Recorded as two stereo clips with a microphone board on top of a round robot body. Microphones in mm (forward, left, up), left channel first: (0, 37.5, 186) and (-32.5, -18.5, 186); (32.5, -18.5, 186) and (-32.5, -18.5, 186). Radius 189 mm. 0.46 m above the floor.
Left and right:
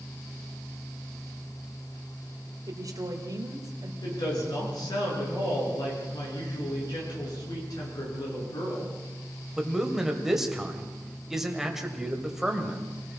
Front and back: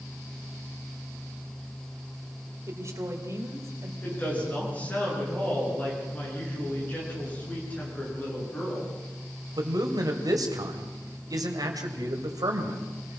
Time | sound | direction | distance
2.7 | a woman speaking | 140° right | 3 m
4.0 | a woman speaking | 65° left | 9.5 m
9.6 | a man speaking | 155° left | 3 m